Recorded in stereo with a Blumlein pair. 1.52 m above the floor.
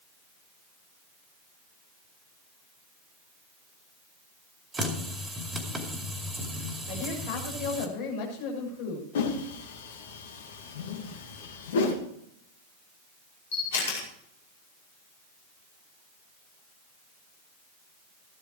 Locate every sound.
4.7 s a running tap: 10° right, 2.5 m
6.9 s a woman speaking: 55° left, 7 m
9.2 s a whoosh: 60° left, 2 m
13.5 s a camera shutter: 60° left, 5.5 m